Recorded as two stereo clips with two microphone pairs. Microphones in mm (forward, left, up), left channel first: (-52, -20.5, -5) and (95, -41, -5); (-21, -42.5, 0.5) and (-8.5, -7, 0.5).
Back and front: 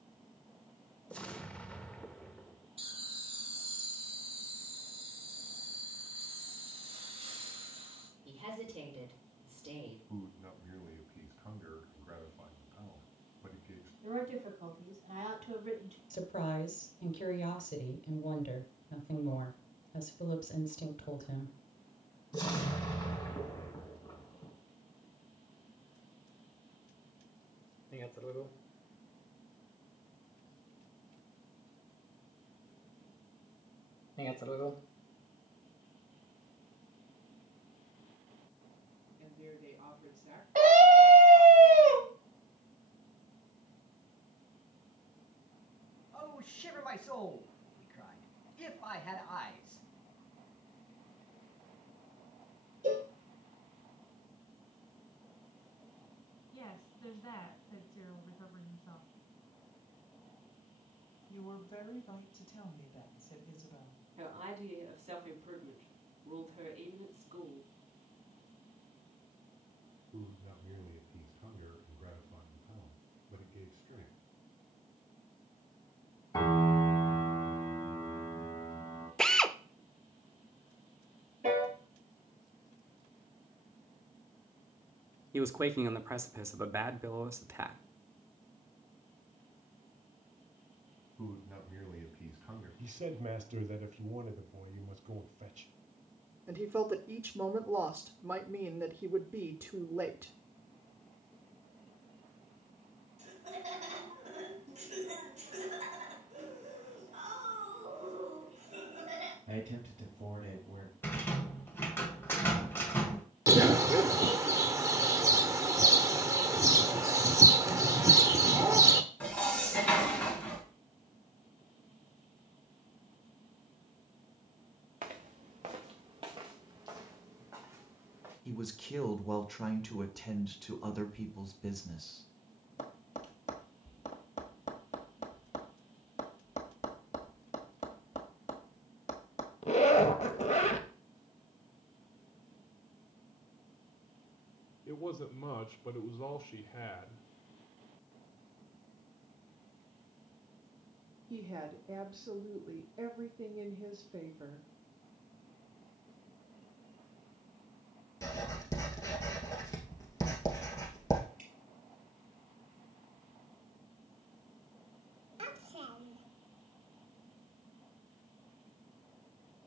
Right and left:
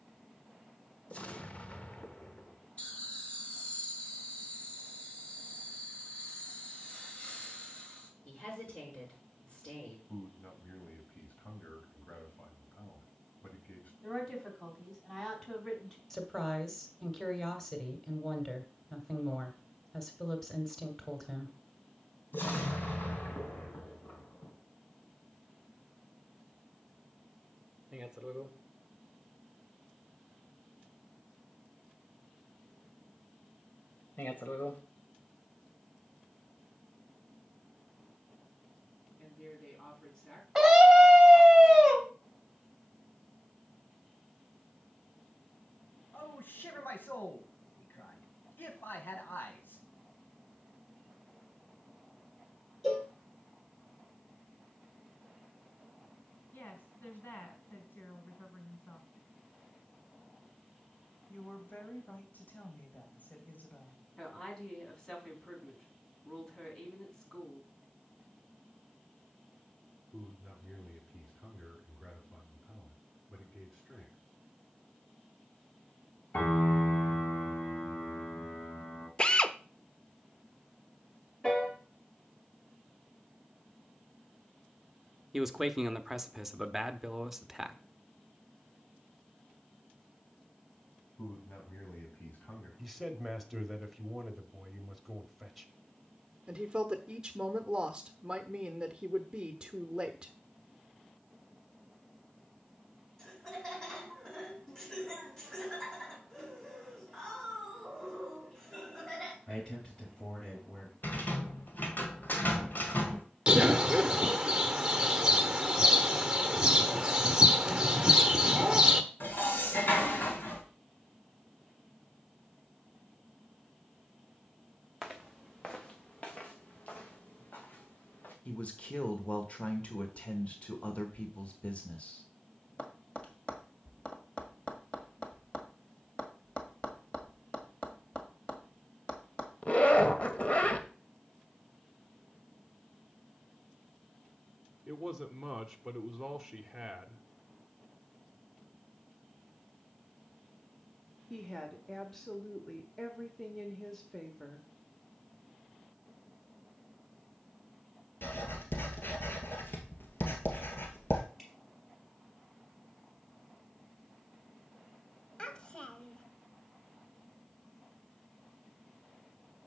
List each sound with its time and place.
1.1 s an explosion: 110° right, 0.9 m
2.8 s laughter: 55° right, 5.5 m
8.2 s a woman speaking: 50° right, 5.5 m
10.1 s a man speaking: 75° right, 3 m
14.0 s a woman speaking: 30° right, 3.5 m
16.1 s a woman speaking: 170° left, 1.8 m
22.3 s an explosion: 125° right, 3.5 m
27.9 s a man speaking: 110° left, 0.9 m
34.2 s a man speaking: 130° right, 1.6 m
39.2 s a woman speaking: 40° right, 4 m
40.5 s a scream: 10° right, 3 m
46.1 s a man speaking: 105° right, 2.5 m
52.8 s a cowbell: 25° right, 3.5 m
56.5 s a woman speaking: 125° right, 4 m
61.3 s a woman speaking: 140° right, 3 m
64.2 s a woman speaking: 40° right, 4 m
70.1 s a man speaking: 30° right, 4.5 m
76.3 s a piano: 125° right, 3 m
79.2 s a drill: 100° right, 0.6 m
81.4 s a piano: 35° right, 4.5 m
85.3 s a man speaking: 5° right, 0.8 m
91.2 s a man speaking: 90° right, 3 m
92.8 s a man speaking: 25° right, 1.6 m
96.5 s a woman speaking: 30° left, 0.9 m
103.2 s laughter: 35° right, 3.5 m
109.5 s a man speaking: 35° right, 5 m
111.0 s a rattle: 115° right, 2 m
113.5 s a bird: 25° left, 1.0 m
119.2 s dishes clattering: 110° right, 2.5 m
125.0 s footsteps: 25° right, 1.7 m; by 128.3 s 80° right, 3.5 m
128.4 s a man speaking: 95° right, 1.3 m
132.8 s tapping: 160° right, 1.6 m
139.6 s a zipper: 155° right, 1.0 m
144.9 s a man speaking: 155° left, 0.9 m
151.3 s a woman speaking: 40° right, 1.3 m
158.2 s writing: 120° right, 2 m
161.4 s dripping: 25° right, 3.5 m
165.4 s a child speaking: 50° right, 1.2 m